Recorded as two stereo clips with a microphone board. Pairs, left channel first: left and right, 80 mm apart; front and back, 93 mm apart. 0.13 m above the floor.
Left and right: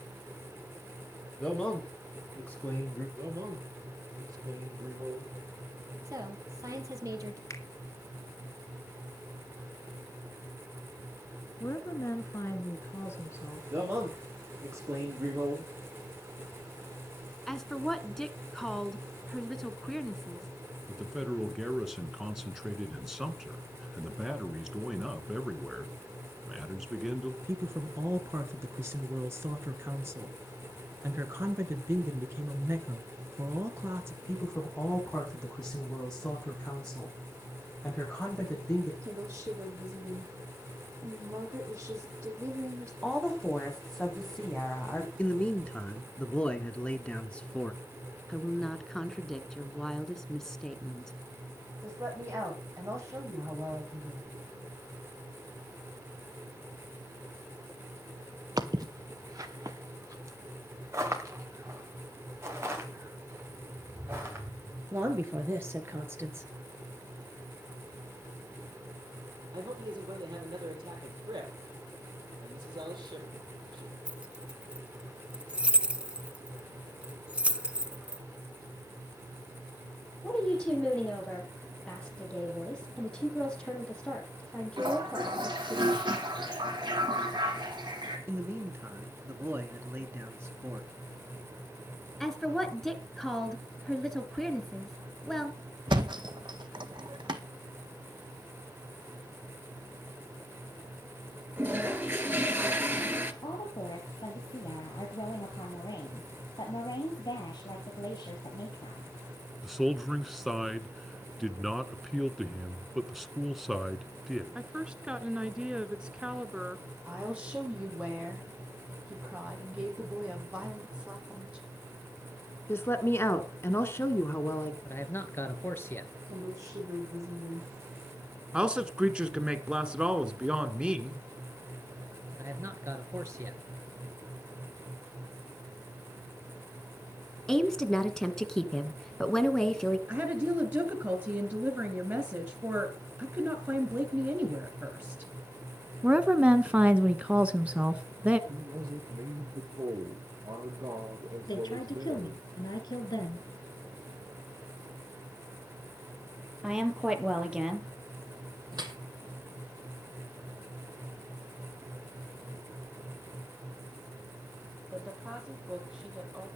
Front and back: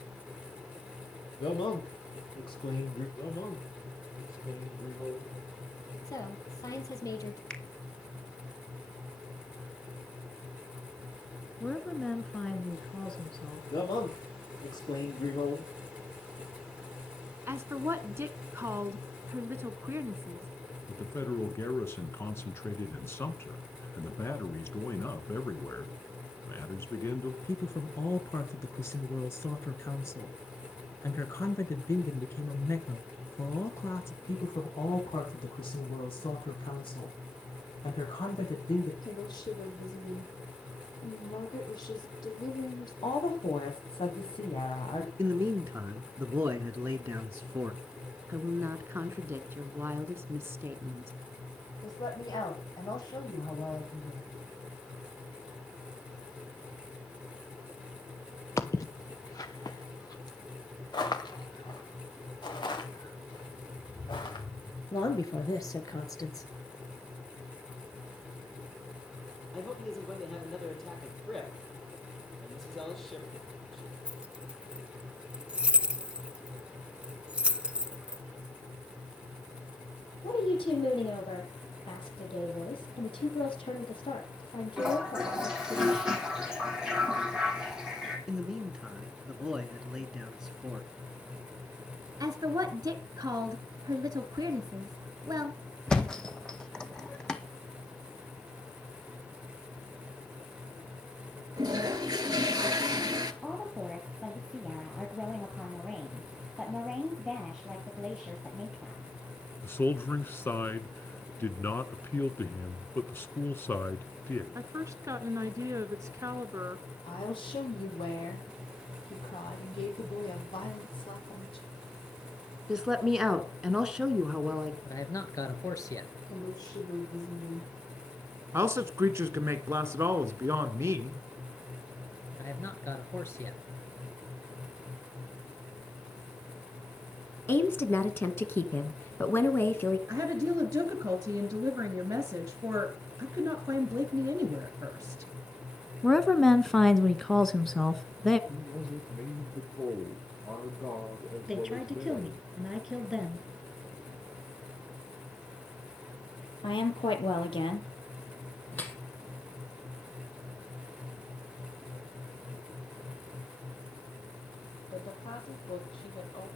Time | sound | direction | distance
1.4 | a man speaking | 10° left | 5.5 m
3.1 | a man speaking | 50° right | 5 m
6.0 | a woman speaking | 50° right | 3.5 m
7.5 | a finger snap | 75° left | 1.4 m
11.6 | a woman speaking | 75° left | 1.3 m
13.7 | a man speaking | 35° right | 7.5 m
17.5 | a woman speaking | 170° left | 1.1 m
20.9 | a man speaking | 10° right | 1.9 m
27.4 | a woman speaking | 45° right | 1.9 m
34.2 | a woman speaking | 10° left | 6.5 m
39.0 | a woman speaking | 35° right | 5.5 m
43.0 | a woman speaking | 5° left | 5 m
45.2 | a man speaking | 150° left | 1.2 m
48.3 | a woman speaking | 165° left | 1.2 m
51.8 | a woman speaking | 40° right | 8.5 m
58.6 | footsteps | 55° right | 1.5 m
64.9 | a woman speaking | 40° right | 3 m
69.5 | a man speaking | 90° right | 4 m
74.1 | keys jangling | 130° right | 0.7 m
80.2 | a woman speaking | 15° left | 5.5 m
84.8 | a toilet flushing | 100° right | 3 m
88.3 | a man speaking | 100° right | 2.0 m
92.2 | a woman speaking | straight behind | 1.5 m
95.9 | a thud | 80° right | 1.6 m
101.6 | a toilet flushing | 145° right | 1.3 m
103.4 | a woman speaking | 90° left | 2.5 m
109.6 | a man speaking | 5° right | 1.2 m
114.5 | a woman speaking | 160° right | 1.2 m
117.0 | a woman speaking | 15° right | 5 m
122.7 | a woman speaking | 105° left | 1.6 m
124.8 | a man speaking | 40° left | 2 m
126.3 | a woman speaking | 45° right | 7 m
128.5 | a man speaking | 155° right | 1.4 m
132.3 | a man speaking | 50° right | 2.5 m
137.5 | a woman speaking | 15° left | 1.6 m
140.1 | a woman speaking | 135° right | 2 m
146.0 | a woman speaking | 80° right | 1.0 m
148.5 | a man speaking | 70° right | 2.5 m
151.5 | a woman speaking | 95° left | 3 m
156.6 | a woman speaking | 10° right | 3 m
158.7 | dripping | 70° right | 2 m
164.9 | a woman speaking | 10° right | 4.5 m